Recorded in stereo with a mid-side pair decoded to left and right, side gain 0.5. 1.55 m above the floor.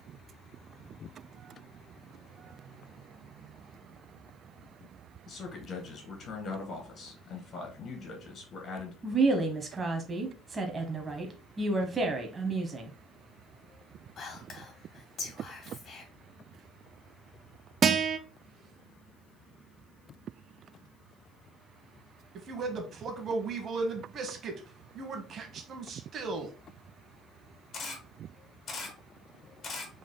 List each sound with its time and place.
5.3 s a man speaking: 55° left, 2.0 m
9.0 s a woman speaking: 25° right, 1.0 m
14.2 s whispering: 65° left, 1.9 m
17.8 s a guitar: 45° right, 0.6 m
22.4 s a man speaking: 50° right, 1.2 m
27.7 s a camera shutter: 55° left, 1.2 m